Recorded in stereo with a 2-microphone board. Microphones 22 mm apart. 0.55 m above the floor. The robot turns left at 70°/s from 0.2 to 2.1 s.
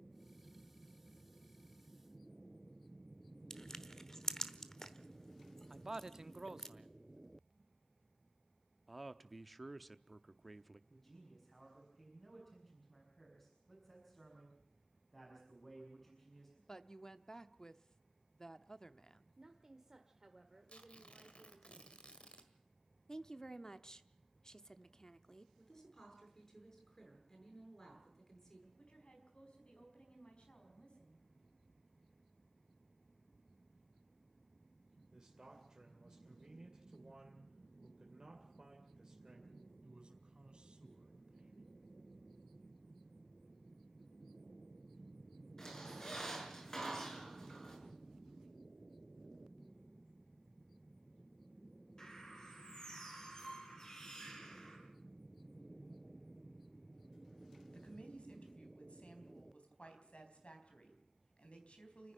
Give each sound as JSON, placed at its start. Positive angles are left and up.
{"t": 3.5, "sound": "crushing", "side_deg": 25, "distance_m": 1.0}
{"t": 5.7, "sound": "a man speaking", "side_deg": -25, "distance_m": 0.6}
{"t": 7.3, "sound": "a splash", "side_deg": -65, "distance_m": 2.5}
{"t": 8.9, "sound": "a man speaking", "side_deg": 5, "distance_m": 0.7}
{"t": 10.9, "sound": "a man speaking", "side_deg": 15, "distance_m": 5.5}
{"t": 16.6, "sound": "a woman speaking", "side_deg": 30, "distance_m": 0.8}
{"t": 19.4, "sound": "a woman speaking", "side_deg": -20, "distance_m": 1.4}
{"t": 20.7, "sound": "tearing paper", "side_deg": 70, "distance_m": 1.8}
{"t": 23.1, "sound": "a woman speaking", "side_deg": 30, "distance_m": 0.9}
{"t": 25.6, "sound": "a woman speaking", "side_deg": 20, "distance_m": 7.5}
{"t": 28.8, "sound": "a woman speaking", "side_deg": 55, "distance_m": 5.0}
{"t": 35.1, "sound": "a man speaking", "side_deg": -30, "distance_m": 2.5}
{"t": 39.8, "sound": "a man speaking", "side_deg": -50, "distance_m": 4.0}
{"t": 45.6, "sound": "a squeak", "side_deg": 25, "distance_m": 6.5}
{"t": 52.0, "sound": "a bird", "side_deg": 30, "distance_m": 6.0}
{"t": 57.7, "sound": "a woman speaking", "side_deg": 65, "distance_m": 4.0}